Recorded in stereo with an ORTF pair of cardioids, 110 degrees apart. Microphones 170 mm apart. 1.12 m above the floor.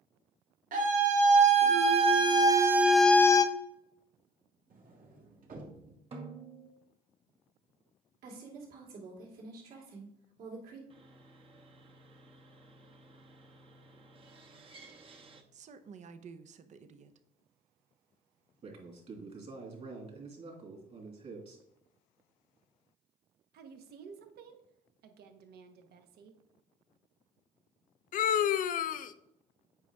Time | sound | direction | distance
0.7 | a scream | 55° right | 1.9 m
4.7 | a sliding door | 55° right | 1.7 m
6.1 | a snare drum | 35° right | 1.8 m
8.2 | a woman speaking | 60° right | 2.5 m
10.9 | sawing | 35° right | 1.0 m
15.5 | a woman speaking | 45° right | 0.7 m
18.6 | a man speaking | 40° right | 2.5 m
23.5 | a woman speaking | 70° right | 1.2 m
28.1 | a scream | 55° left | 0.6 m